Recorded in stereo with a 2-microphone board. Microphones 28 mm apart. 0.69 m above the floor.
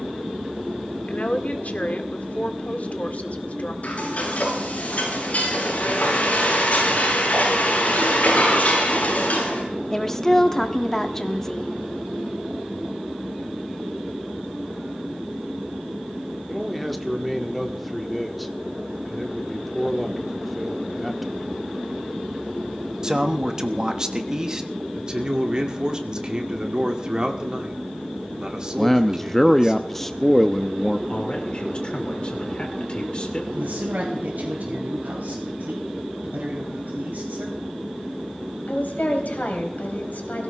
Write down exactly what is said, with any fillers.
An elegant chariot with four post-horses was drawn. They were still talking about Jonesy. It only has to remain another three days, and it would be poor luck if we failed in that time. Some were to watch the east. Continual reinforcements came to the north throughout the night. Not a Lamb is very apt to spoil in war. Already she was trembling so the captain was stiff. The sooner I can get you into your new house, please, the better you'll be pleased, sir. I was very tired, but in spite of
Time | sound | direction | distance
1.1 | a woman speaking | 55° left (ahead or behind) | 1.5 m
3.8 | frying | 55° left (ahead or behind) | 8.5 m
9.9 | a woman speaking | 15° left (ahead or behind) | 1.1 m
16.5 | a man speaking | centre (ahead or behind) | 1.4 m
23.0 | a man speaking | 20° right (ahead or behind) | 1.2 m
24.9 | a man speaking | 30° right (ahead or behind) | 2.0 m
28.8 | a man speaking | 10° left (ahead or behind) | 0.6 m
31.1 | a man speaking | 35° left (ahead or behind) | 2 m
33.5 | a man speaking | 80° right | 4 m
38.7 | a woman speaking | 75° left (ahead or behind) | 3.5 m